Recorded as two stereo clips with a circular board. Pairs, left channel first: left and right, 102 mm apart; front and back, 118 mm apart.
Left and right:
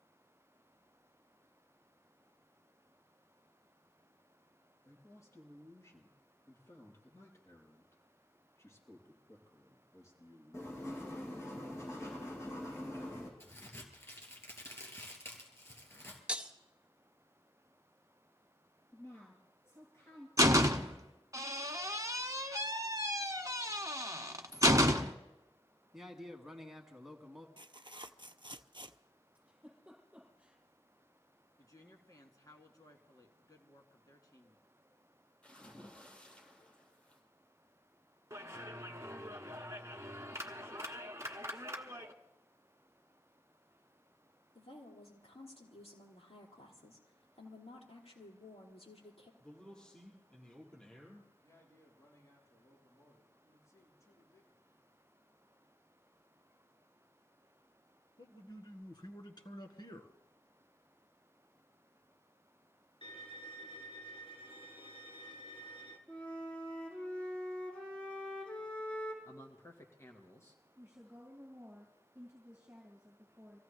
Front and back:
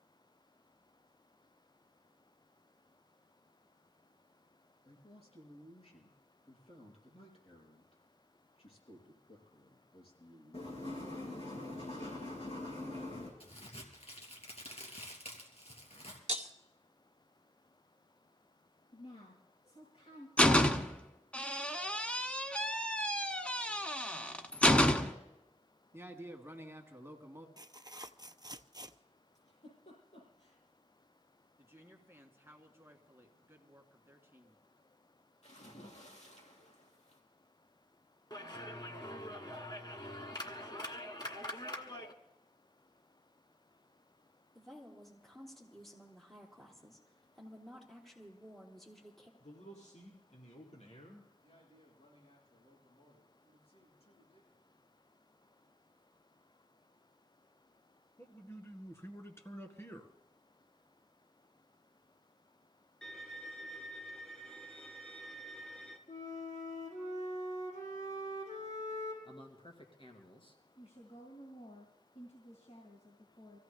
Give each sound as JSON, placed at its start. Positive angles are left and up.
{"t": 4.8, "sound": "a man speaking", "azimuth_deg": 30, "distance_m": 5.0}
{"t": 10.5, "sound": "writing", "azimuth_deg": 30, "distance_m": 6.5}
{"t": 13.4, "sound": "a crack", "azimuth_deg": 25, "distance_m": 3.0}
{"t": 16.3, "sound": "breaking glass", "azimuth_deg": -170, "distance_m": 0.9}
{"t": 18.9, "sound": "a woman speaking", "azimuth_deg": 30, "distance_m": 4.5}
{"t": 20.4, "sound": "a door slam", "azimuth_deg": -70, "distance_m": 1.0}
{"t": 25.9, "sound": "a man speaking", "azimuth_deg": -170, "distance_m": 1.6}
{"t": 27.6, "sound": "tearing paper", "azimuth_deg": -125, "distance_m": 0.5}
{"t": 29.4, "sound": "a giggle", "azimuth_deg": -10, "distance_m": 6.0}
{"t": 31.6, "sound": "a woman speaking", "azimuth_deg": 120, "distance_m": 1.8}
{"t": 35.4, "sound": "a splash", "azimuth_deg": 15, "distance_m": 3.5}
{"t": 38.3, "sound": "a clap", "azimuth_deg": -35, "distance_m": 1.1}
{"t": 44.5, "sound": "a woman speaking", "azimuth_deg": 90, "distance_m": 4.5}
{"t": 49.4, "sound": "a man speaking", "azimuth_deg": 10, "distance_m": 4.0}
{"t": 51.4, "sound": "a man speaking", "azimuth_deg": 30, "distance_m": 8.0}
{"t": 58.2, "sound": "a man speaking", "azimuth_deg": 60, "distance_m": 1.9}
{"t": 63.0, "sound": "a violin", "azimuth_deg": 80, "distance_m": 1.8}
{"t": 66.1, "sound": "a flute", "azimuth_deg": 10, "distance_m": 4.0}
{"t": 69.2, "sound": "a man speaking", "azimuth_deg": 35, "distance_m": 2.0}
{"t": 70.8, "sound": "a woman speaking", "azimuth_deg": -20, "distance_m": 2.5}